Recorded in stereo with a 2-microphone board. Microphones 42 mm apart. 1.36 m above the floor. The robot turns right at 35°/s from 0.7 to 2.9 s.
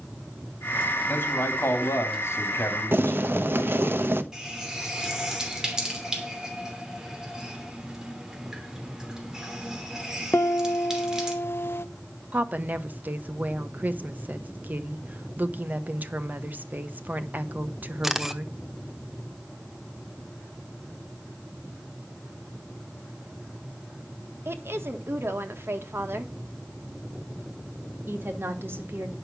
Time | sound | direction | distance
1.1 | a man speaking | 60° left | 3 m
2.9 | boiling | 60° right (ahead or behind) | 1.1 m
4.3 | a running tap | 15° right (ahead or behind) | 2.5 m
10.3 | a piano | 70° left (ahead or behind) | 0.9 m
12.3 | a woman speaking | 40° right (ahead or behind) | 1.1 m
18.0 | a camera shutter | 10° right (ahead or behind) | 1.1 m
24.4 | a woman speaking | 70° right (ahead or behind) | 1.7 m
28.1 | a woman speaking | 65° right (ahead or behind) | 2 m